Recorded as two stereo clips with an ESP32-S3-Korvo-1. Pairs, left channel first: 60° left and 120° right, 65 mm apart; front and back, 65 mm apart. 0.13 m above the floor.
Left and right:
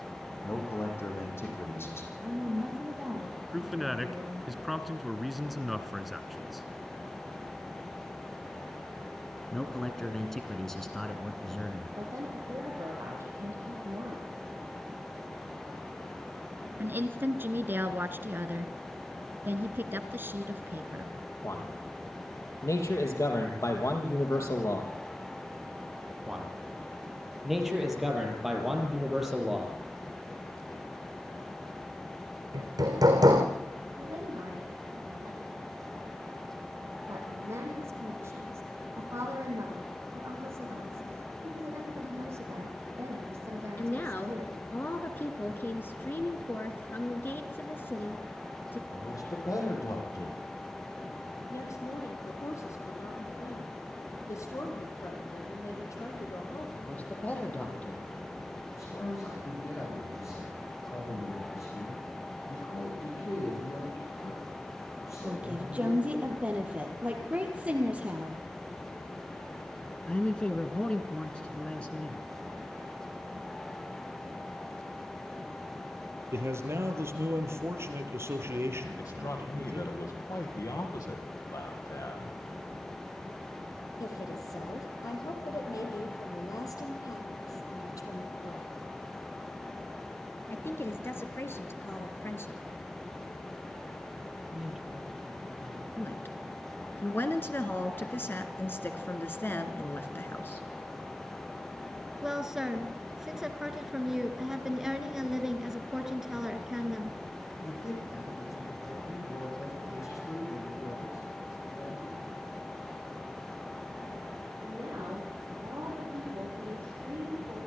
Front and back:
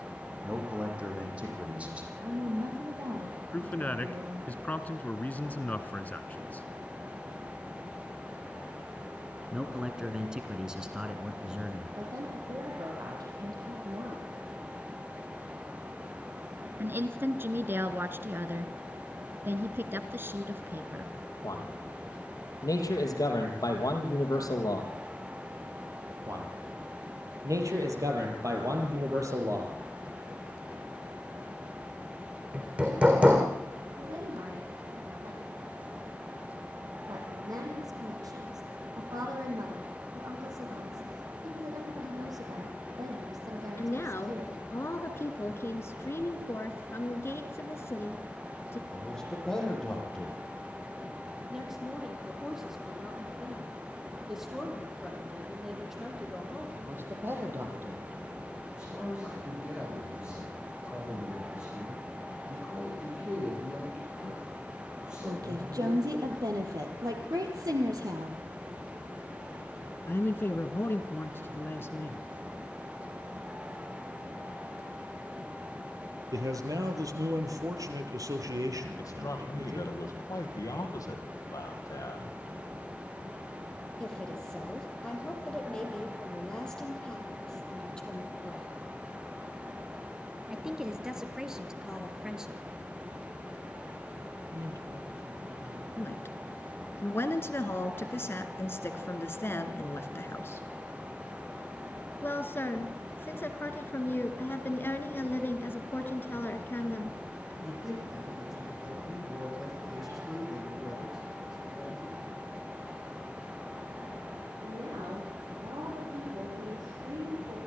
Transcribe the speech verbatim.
No collector of antiquities. I knew nothing about it. True fanatic, his promptings were reasons enough for his actions. No collector of antiquities has thought it worth preserving. But then An instant Jimmie Dale watched the other. Then he picked up the sheet of paper. One. Nature is governed by one universal law. One. Nature is governed by one universal law. And now, all the people came streaming forth from the gates of the city to fetch the better doctor. Next morning, the horses were not in front. The storm was threatening them, and they were trying to go home. Where's the better doctor? Storms are the others. Call them the street. We call it defeated like so give Jonesy a benefit, like great singers have. I am in favor of holding Florence to the last name. It has now this new unfortunate association. It struck me that it was quite the opposite. Wow, Dad. If it is settled, I hope that it may be for your lasting happiness and eternal welfare. I think it is desecration to call it friendship. He went. He went into the hall, took his hat and stick from the stand, and left the house. Well, sir, since I parted from you, I have been earning a living as a fortune teller at Camden. You think then that you can help me more efficaciously than your brothers, Mister Darcy? Now, all the people came streaming forth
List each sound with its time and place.
0.4 s a man speaking: 110° left, 4.5 m
2.2 s a woman speaking: 150° left, 5 m
3.5 s a man speaking: 35° right, 1.2 m
9.5 s a man speaking: 130° left, 1.7 m
12.0 s a woman speaking: 165° right, 4 m
16.8 s a woman speaking: 155° right, 1.4 m
21.4 s a man speaking: 25° left, 4 m
26.3 s a man speaking: 150° left, 3.5 m
32.5 s hammering: 110° right, 3.5 m
33.9 s a woman speaking: straight behind, 8.5 m
37.1 s a woman speaking: 170° right, 6.5 m
43.8 s a woman speaking: 20° left, 2 m
48.9 s a man speaking: 80° left, 6.5 m
51.5 s a woman speaking: 95° left, 5 m
56.8 s a man speaking: 125° left, 4 m
58.7 s a man speaking: 100° left, 10 m
65.2 s a woman speaking: 170° left, 3.5 m
70.1 s a man speaking: straight ahead, 1.2 m
76.3 s a man speaking: 165° right, 3 m
79.0 s a man speaking: 30° left, 4 m
84.0 s a woman speaking: 75° left, 4 m
90.5 s a woman speaking: 100° left, 2 m
94.5 s a woman speaking: 155° left, 4 m
96.0 s a woman speaking: 25° left, 1.8 m
102.2 s a woman speaking: 40° right, 2 m
107.6 s a man speaking: 95° left, 8.5 m
114.6 s a woman speaking: straight behind, 7 m